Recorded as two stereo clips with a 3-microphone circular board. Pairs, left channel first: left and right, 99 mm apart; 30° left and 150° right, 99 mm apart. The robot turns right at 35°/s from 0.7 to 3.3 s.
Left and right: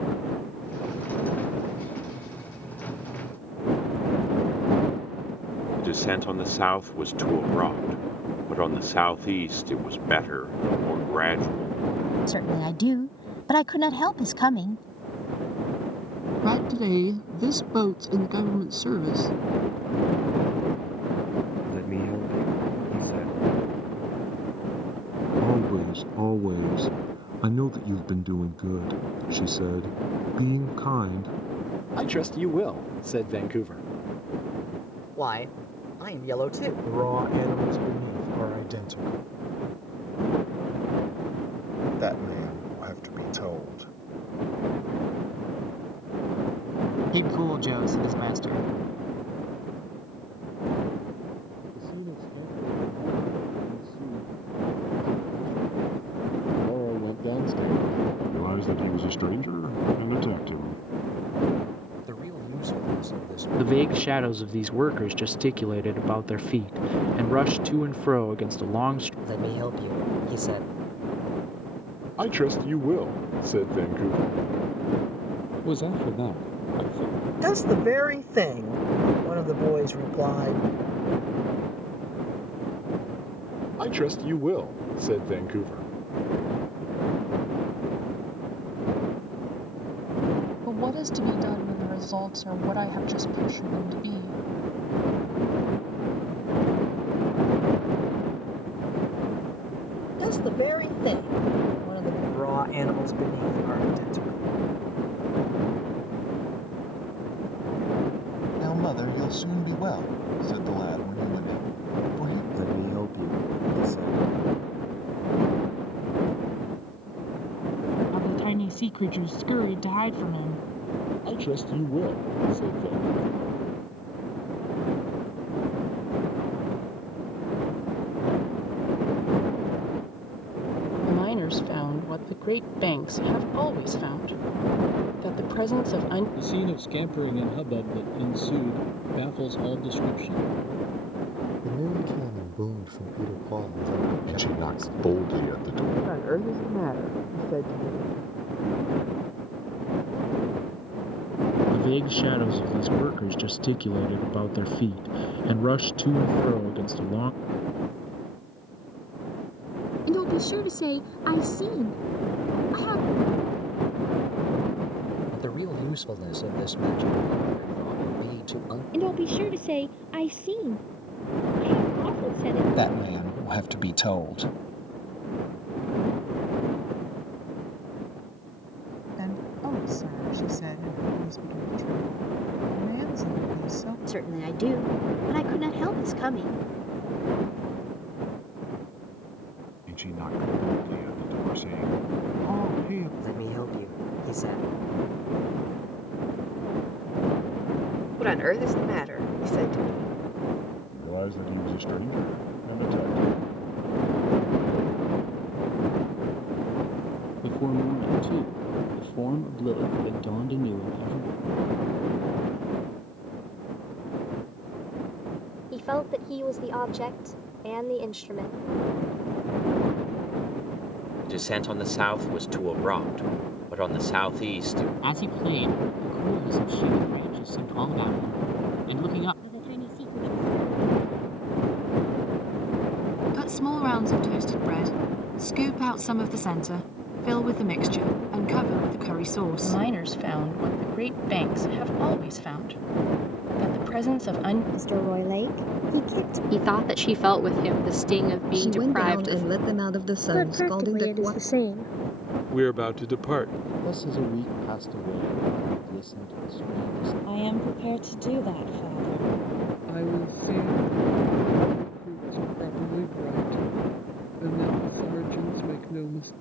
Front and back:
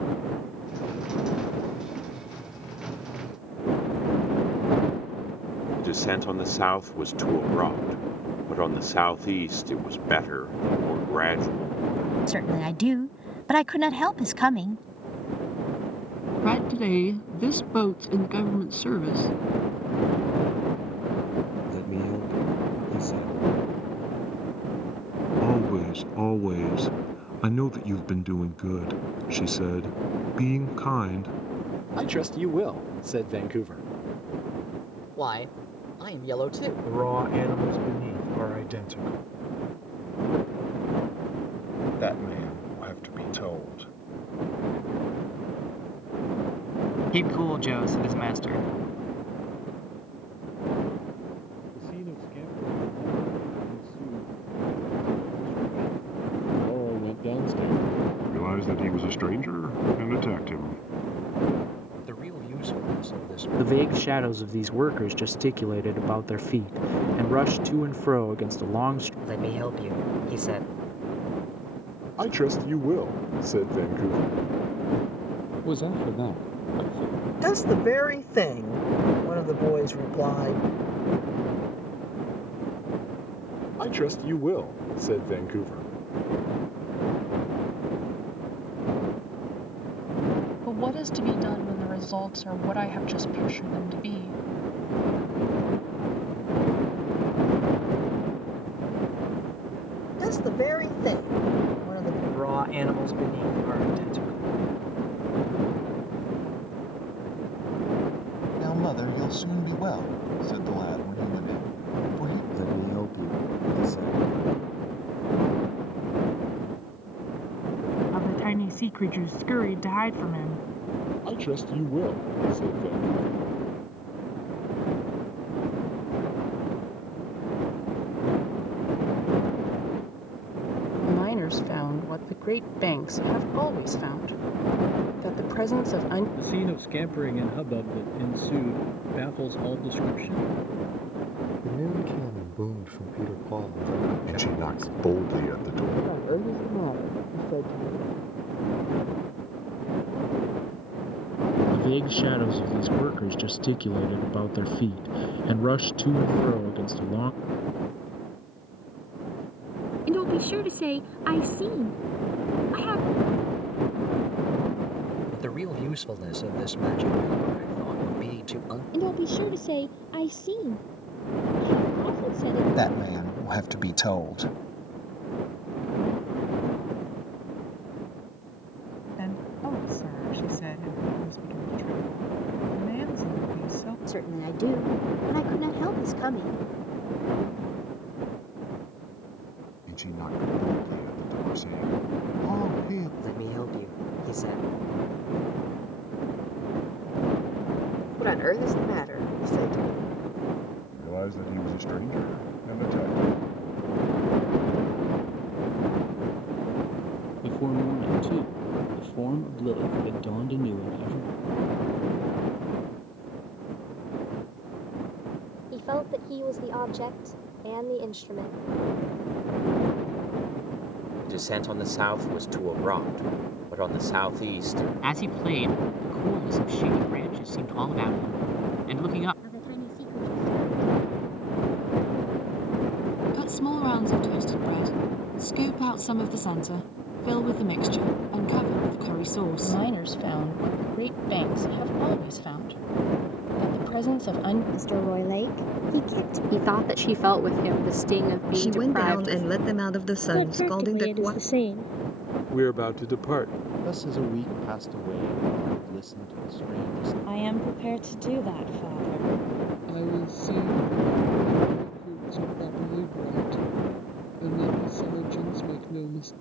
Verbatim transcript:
Descent on the south was too abrupt, but on the southeast it was better, more gradual. Certainly I do, but I could not help his coming. Right today, this boat's in government service. Let me help you, he said. Always, always. I know that you've been doing good, she said, being kind. I trust you will, said Vancouver. Why, I am yellow too. The raw animals beneath are identical. That man will have to be told. Keep cool, Joe, said his master. The seething scandal ensued. Laura went downstairs. Realized that he was a stranger and attacked him. The real usefulness of this. The vague shadows of these workers gesticulated about their feet and rushed to and fro against a long street. Let me help you, he said. I trust you will, said Vancouver. It was after that. That's the very thing, one of the boys replied. I trust you will, said Vancouver. But what is to be done when the results are what I have just pictured them to be? That's the very thing, one of the raw animals beneath are identical. Mother, he'll soon be well, said the lad when he went in. For he... Let me help you, he said. How the tiny sea creatures scurried to hide from him. I trust you will, said Vancouver. The miners found what the Great Banks have always found. That the presence of un- The scene of scampering and hubbub that ensued baffles all description. The nearly cannon boomed from Peter Paul, and she knocked boldly at the door. What on earth is the matter? He said to me. The vague shadows of these workers gesticulated about their feet and rushed to and fro against a long... And don't be sure to say, I've seen. I have... The real usefulness of this magic wand, I thought, would be to un- And don't be sure to say, I've seen. I have often said it. That man will have to be told. And, oh, sir, she said, her voice began to tremble. The man's look is so... Certainly I do, but I could not help his coming. And she knocked boldly at the door, saying, Oh, here. Let me help you, he said. What on earth is the matter? He said to me. Realized that he was a stranger and attacked him. Before morning, too, the form of Lilith had dawned anew in everyone. He felt that he was the object and the instrument. The descent on the south was too abrupt, but on the southeast... As he played, the coolness of shady branches seemed all about him, and looking up... The tiny sea creatures. Cut small rounds of toasted bread, scoop out some of the centre, fill with the mixture, and cover with the curry sauce. The miners found what the Great Banks have always found. That the presence of un... Mister Roy Lake, he kicked. He thought that she felt with him the sting of being she deprived... She went down and let them out of the sun, scalding that... It is the same. We're about to depart. Thus as a week passed away, I listened to the strangest... I am prepared to do that, Father. I will see the recruits are properly brought, and that the sergeants make no mistake.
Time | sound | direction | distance
5.8 | a man speaking | 50° left | ?
12.3 | a woman speaking | 130° left | ?
16.4 | a woman speaking | 45° right | ?
21.7 | a man speaking | 15° left | ?
25.4 | a man speaking | 55° right | ?
32.0 | a man speaking | 145° left | ?
35.2 | a man speaking | 45° left | ?
36.9 | a man speaking | 80° right | ?
42.0 | a man speaking | 35° right | ?
47.1 | a man speaking | 50° right | ?
51.7 | a man speaking | 50° right | ?
56.6 | a man speaking | 50° left | ?
58.2 | a man speaking | 105° left | ?
62.0 | a man speaking | 45° right | ?
63.6 | a man speaking | 150° right | ?
69.2 | a man speaking | 75° right | ?
72.2 | a man speaking | 140° right | ?
75.6 | a man speaking | 65° left | ?
77.4 | a woman speaking | 30° right | ?
83.8 | a man speaking | 25° right | ?
90.7 | a woman speaking | 50° right | ?
100.2 | a woman speaking | 75° left | ?
102.3 | a man speaking | 140° left | ?
108.6 | a man speaking | 60° left | ?
112.5 | a man speaking | 30° right | ?
118.1 | a woman speaking | 100° left | ?
121.2 | a man speaking | 110° left | ?
131.1 | a woman speaking | 75° left | ?
136.4 | a man speaking | 100° left | ?
141.6 | a man speaking | 80° right | ?
144.3 | a man speaking | 80° left | ?
146.0 | a woman speaking | 10° left | ?
151.7 | a man speaking | 65° left | ?
160.1 | a woman speaking | 140° left | ?
165.3 | a man speaking | 115° left | ?
168.9 | a woman speaking | 15° right | ?
172.8 | a man speaking | 75° left | ?
179.2 | a woman speaking | 35° right | ?
184.1 | a woman speaking | 5° left | ?
189.9 | a man speaking | 20° right | ?
193.2 | a man speaking | 55° left | ?
198.2 | a woman speaking | 5° right | ?
200.9 | a man speaking | 75° left | ?
207.4 | a man speaking | 55° left | ?
215.7 | a woman speaking | 175° right | ?
221.2 | a man speaking | 170° left | ?
225.0 | a man speaking | 115° left | ?
229.4 | a woman speaking | 80° left | ?
233.3 | a woman speaking | 10° left | ?
239.6 | a woman speaking | 5° left | ?
244.7 | a woman speaking | 30° right | ?
246.5 | a woman speaking | 170° right | ?
248.5 | a woman speaking | 50° right | ?
250.3 | a woman speaking | 35° left | ?
252.5 | a man speaking | 10° left | ?
253.8 | a man speaking | 125° left | ?
257.3 | a woman speaking | 110° left | ?
259.9 | a woman speaking | 15° left | ?